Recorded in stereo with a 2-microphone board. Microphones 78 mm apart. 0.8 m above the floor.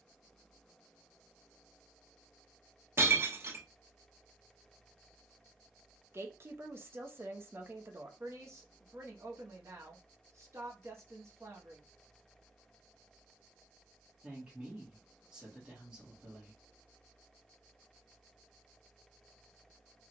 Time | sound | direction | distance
3.0 | breaking glass | 35° right (ahead or behind) | 0.7 m
6.1 | a woman speaking | 30° right (ahead or behind) | 0.7 m
8.2 | a woman speaking | 35° right (ahead or behind) | 1.0 m
14.2 | a woman speaking | 10° right (ahead or behind) | 1.5 m